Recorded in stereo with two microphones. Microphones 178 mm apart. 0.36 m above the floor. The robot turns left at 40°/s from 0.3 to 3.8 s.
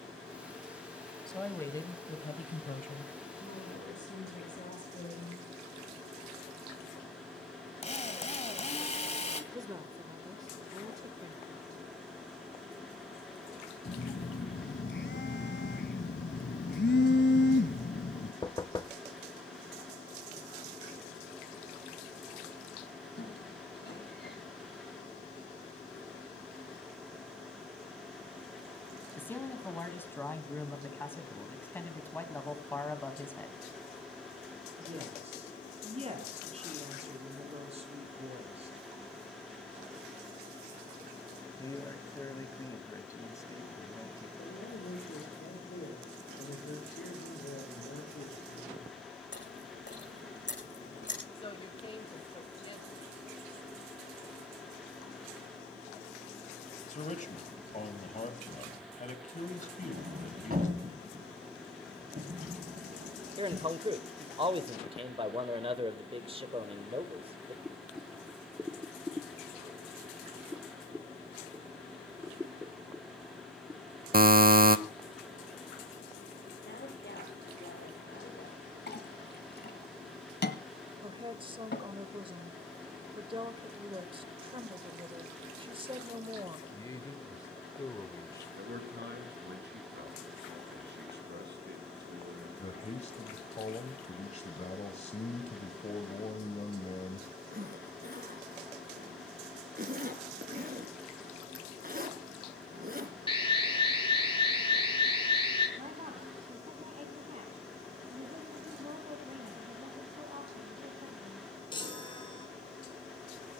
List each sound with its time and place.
1.3 s a woman speaking: 175° left, 1.4 m; by 3.1 s 100° left, 1.4 m
3.4 s a woman speaking: 60° left (ahead or behind), 8 m; by 5.5 s 45° left (ahead or behind), 8 m
7.8 s a drill: 40° left (ahead or behind), 2.5 m
9.5 s a woman speaking: 20° right (ahead or behind), 0.9 m
13.8 s a phone buzzing: 75° left (ahead or behind), 1.0 m
18.4 s knocking: 25° left (ahead or behind), 0.5 m
23.2 s a squeak: 70° left (ahead or behind), 7 m
29.2 s a man speaking: 10° left (ahead or behind), 2.5 m
34.8 s a woman speaking: 35° right (ahead or behind), 4.5 m
41.6 s a man speaking: 20° left (ahead or behind), 2 m
44.4 s a man speaking: 80° left, 5.5 m
49.3 s chewing: 85° left, 10 m
51.4 s a woman speaking: 30° left (ahead or behind), 1.5 m
56.9 s a man speaking: 45° left (ahead or behind), 2.0 m
59.8 s a sliding door: 55° right (ahead or behind), 2.5 m
63.4 s a man speaking: 30° right (ahead or behind), 1.2 m
67.7 s boiling: 5° right (ahead or behind), 1.1 m
74.1 s a buzzer: 60° right (ahead or behind), 0.6 m
76.7 s a woman speaking: 75° left (ahead or behind), 7.5 m
78.9 s a clink: 70° left (ahead or behind), 1.7 m
81.0 s a woman speaking: 30° right (ahead or behind), 1.1 m
86.7 s a man speaking: 20° left (ahead or behind), 0.9 m
88.6 s a man speaking: 75° right (ahead or behind), 4.5 m
92.6 s a man speaking: 40° left (ahead or behind), 1.4 m
97.5 s a zipper: 55° right (ahead or behind), 2 m
103.3 s an alarm: 30° left (ahead or behind), 5 m
105.8 s a woman speaking: 45° right (ahead or behind), 2.5 m
111.7 s a chime: 25° left (ahead or behind), 4.5 m